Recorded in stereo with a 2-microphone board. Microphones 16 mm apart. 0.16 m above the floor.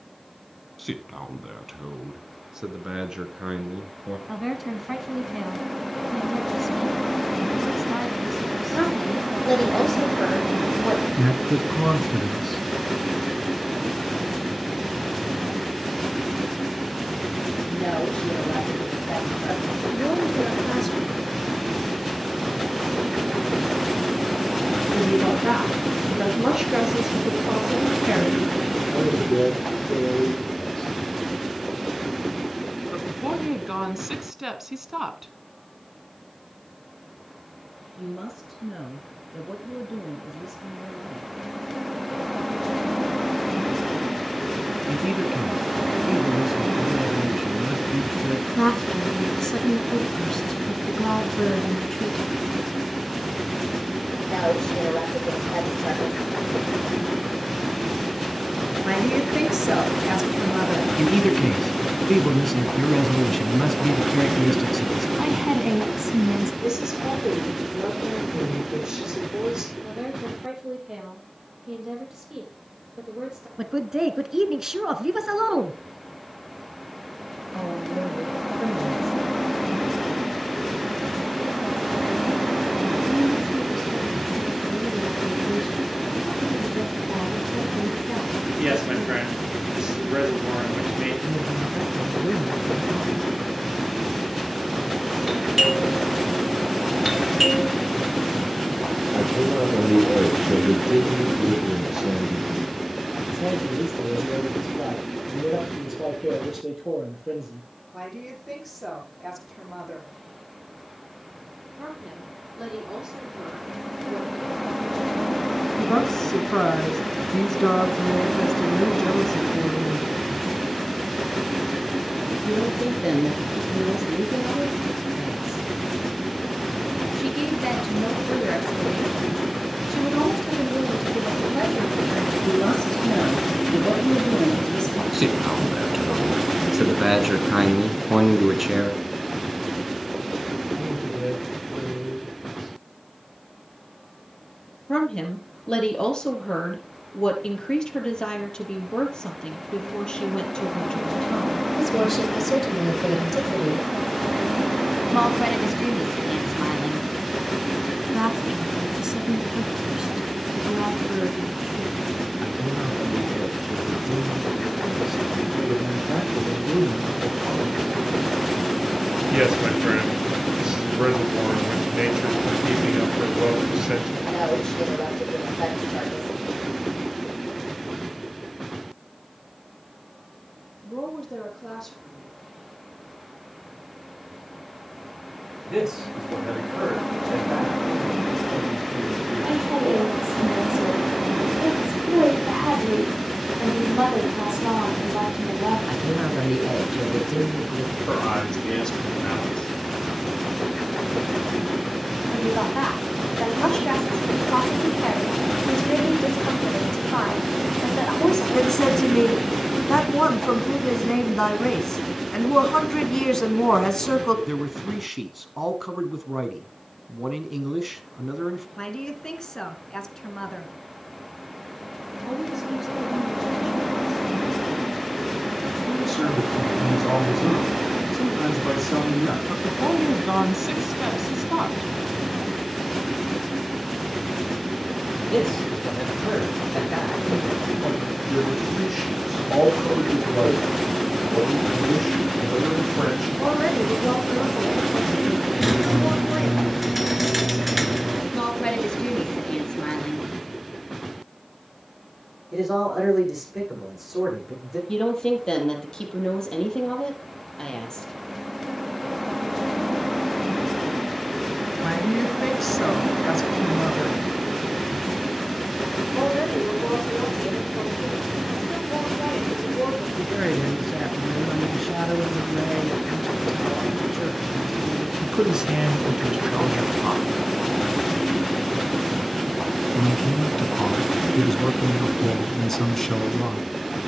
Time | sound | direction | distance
0.8 | a man speaking | centre (ahead or behind) | 1.3 m
4.3 | a woman speaking | 10° right (ahead or behind) | 1.0 m
8.7 | a woman speaking | 30° left (ahead or behind) | 5.5 m
11.2 | a man speaking | centre (ahead or behind) | 1.4 m
17.7 | a woman speaking | 50° left (ahead or behind) | 2 m
19.9 | a woman speaking | centre (ahead or behind) | 3 m
24.9 | a woman speaking | 35° right (ahead or behind) | 3 m
28.9 | a man speaking | 40° left (ahead or behind) | 7 m
32.9 | a woman speaking | 25° right (ahead or behind) | 1.5 m
38.0 | a woman speaking | 10° left (ahead or behind) | 1.8 m
44.9 | a man speaking | 25° right (ahead or behind) | 1.2 m
48.5 | a woman speaking | 35° left (ahead or behind) | 1.6 m
54.2 | a woman speaking | 40° left (ahead or behind) | 8.5 m
58.8 | a woman speaking | 20° right (ahead or behind) | 3 m
61.0 | a man speaking | 10° left (ahead or behind) | 1.2 m
65.2 | a woman speaking | 25° right (ahead or behind) | 1.2 m
66.6 | a woman speaking | 45° right (ahead or behind) | 7.5 m
69.8 | a woman speaking | 45° right (ahead or behind) | 6 m
73.6 | a woman speaking | 35° right (ahead or behind) | 1.5 m
77.5 | a woman speaking | 20° right (ahead or behind) | 3 m
83.0 | a woman speaking | 20° right (ahead or behind) | 3.5 m
88.6 | a man speaking | 35° right (ahead or behind) | 3.5 m
91.2 | a man speaking | 15° left (ahead or behind) | 2.5 m
95.3 | a doorbell | 5° right (ahead or behind) | 3 m
99.1 | a man speaking | 30° right (ahead or behind) | 4 m
103.3 | a man speaking | 20° left (ahead or behind) | 4.5 m
107.9 | a woman speaking | 5° right (ahead or behind) | 6.5 m
111.8 | a woman speaking | 50° right (ahead or behind) | 6 m
115.8 | a woman speaking | 25° left (ahead or behind) | 1.3 m
122.5 | a woman speaking | 15° right (ahead or behind) | 2 m
127.2 | a woman speaking | 15° left (ahead or behind) | 3 m
132.4 | a woman speaking | 35° left (ahead or behind) | 4 m
135.1 | a man speaking | 10° right (ahead or behind) | 1.5 m
140.8 | a man speaking | 10° right (ahead or behind) | 10 m
144.9 | a woman speaking | 60° left (ahead or behind) | 4 m
151.8 | a woman speaking | centre (ahead or behind) | 8.5 m
155.1 | a woman speaking | 5° left (ahead or behind) | 1.2 m
158.1 | a woman speaking | 45° right (ahead or behind) | 1.5 m
162.4 | a man speaking | 15° right (ahead or behind) | 1.4 m
165.5 | a man speaking | 40° right (ahead or behind) | 4 m
169.3 | a man speaking | 55° right (ahead or behind) | 2.5 m
174.2 | a woman speaking | 40° left (ahead or behind) | 7.5 m
180.8 | a woman speaking | 5° left (ahead or behind) | 5.5 m
185.7 | a man speaking | 35° right (ahead or behind) | 8.5 m
189.4 | a woman speaking | 55° right (ahead or behind) | 5.5 m
195.9 | a man speaking | 20° right (ahead or behind) | 1.9 m
198.1 | a man speaking | 45° left (ahead or behind) | 5 m
202.3 | a woman speaking | 45° left (ahead or behind) | 9 m
208.5 | a woman speaking | 25° left (ahead or behind) | 1.8 m
214.5 | a man speaking | 5° right (ahead or behind) | 1.3 m
218.8 | a woman speaking | 35° left (ahead or behind) | 2 m
222.2 | a woman speaking | 5° right (ahead or behind) | 3 m
225.9 | a man speaking | 10° left (ahead or behind) | 6.5 m
229.5 | a woman speaking | 20° right (ahead or behind) | 1.0 m
235.3 | a man speaking | 35° left (ahead or behind) | 6.5 m
238.3 | a man speaking | 10° right (ahead or behind) | 9.5 m
243.4 | a woman speaking | 15° right (ahead or behind) | 1.9 m
245.6 | a squeak | 15° right (ahead or behind) | 1.6 m
248.3 | a woman speaking | 60° left (ahead or behind) | 3.5 m
252.5 | a man speaking | 20° right (ahead or behind) | 7.5 m
254.9 | a woman speaking | 50° left (ahead or behind) | 4.5 m
261.8 | a woman speaking | 15° left (ahead or behind) | 2.5 m
266.1 | a woman speaking | 30° left (ahead or behind) | 4.5 m
270.2 | a man speaking | 5° right (ahead or behind) | 1.7 m
275.2 | a man speaking | 45° right (ahead or behind) | 1.7 m
279.9 | a man speaking | 25° left (ahead or behind) | 1.7 m